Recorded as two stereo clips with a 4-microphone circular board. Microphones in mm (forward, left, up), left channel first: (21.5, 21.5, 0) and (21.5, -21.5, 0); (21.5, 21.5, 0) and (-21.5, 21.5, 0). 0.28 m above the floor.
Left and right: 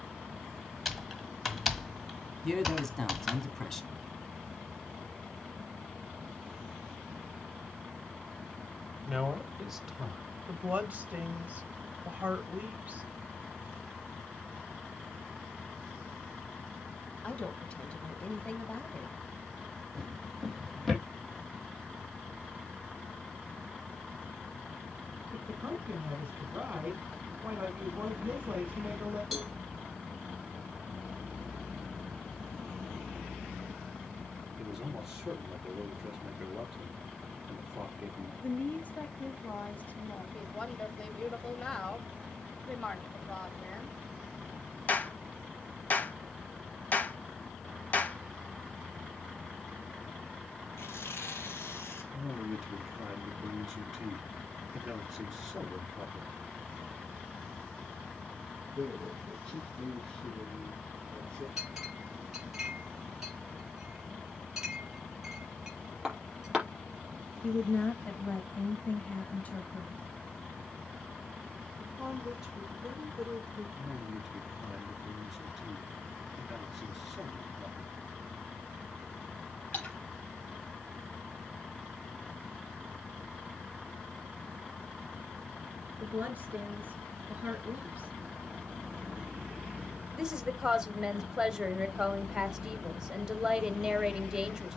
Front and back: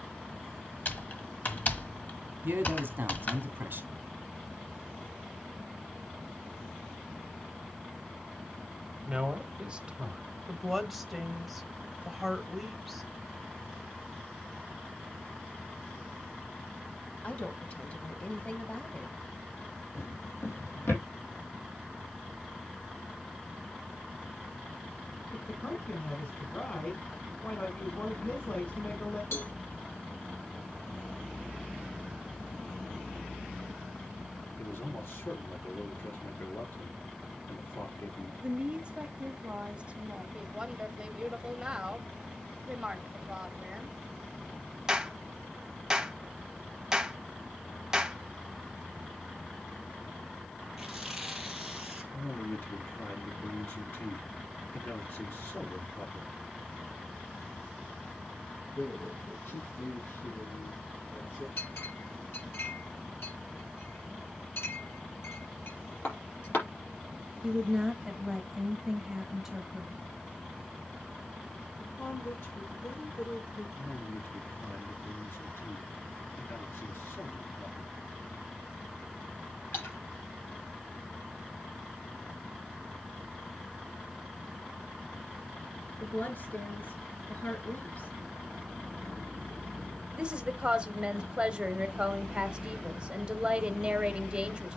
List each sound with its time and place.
0.8 s typing on a keyboard: 5° left, 1.5 m
2.4 s a man speaking: 165° left, 2 m
9.1 s a man speaking: 165° right, 1.2 m
10.5 s a woman speaking: 90° right, 1.2 m
17.2 s a woman speaking: 40° left, 1.3 m
19.9 s a drawer: 5° left, 2 m
25.3 s a man speaking: 40° right, 1.9 m
29.3 s a cowbell: straight ahead, 6 m
34.6 s a man speaking: 10° right, 5 m
38.4 s a woman speaking: 125° left, 1.3 m
40.3 s a woman speaking: 135° left, 1.0 m
44.9 s a clap: 110° left, 1.1 m
50.8 s tearing paper: 100° left, 2 m
52.1 s a man speaking: 10° right, 5 m
58.8 s a man speaking: 20° left, 3.5 m
61.6 s a clink: 10° right, 4.5 m
67.4 s a woman speaking: 110° left, 1.4 m
71.8 s a woman speaking: 15° right, 5 m
73.8 s a man speaking: 5° right, 4 m
79.7 s a splash: 25° left, 4.5 m
86.0 s a woman speaking: 40° right, 4 m
90.1 s a woman speaking: 145° right, 1.0 m